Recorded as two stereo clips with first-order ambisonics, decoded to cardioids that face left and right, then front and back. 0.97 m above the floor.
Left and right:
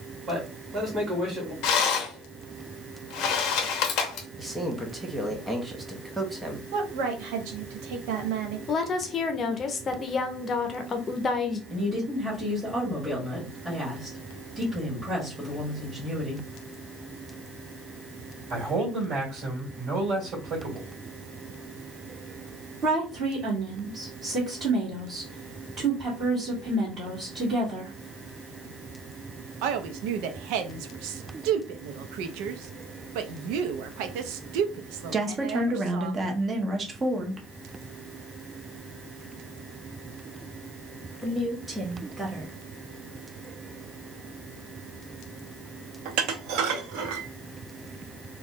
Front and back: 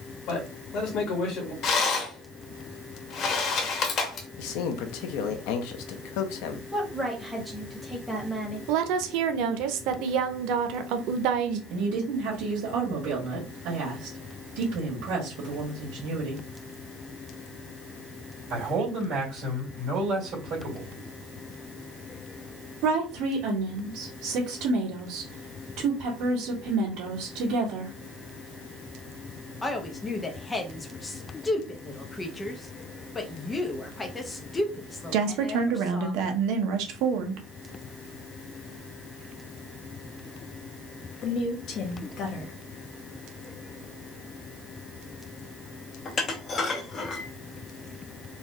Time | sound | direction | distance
0.3 | a man speaking | 30° right | 1.4 m
1.6 | a rattle | 50° left | 0.9 m
4.4 | a man speaking | 10° right | 0.8 m
6.7 | a woman speaking | 90° right | 1.2 m
8.7 | a woman speaking | 155° left | 0.7 m
11.7 | a woman speaking | 170° right | 1.7 m
18.5 | a man speaking | 135° right | 2 m
22.8 | a woman speaking | 150° right | 1.7 m
29.6 | a woman speaking | 75° right | 0.7 m
35.1 | a woman speaking | 160° right | 0.8 m
41.2 | a woman speaking | 10° right | 0.8 m
46.0 | dishes clattering | 65° right | 0.8 m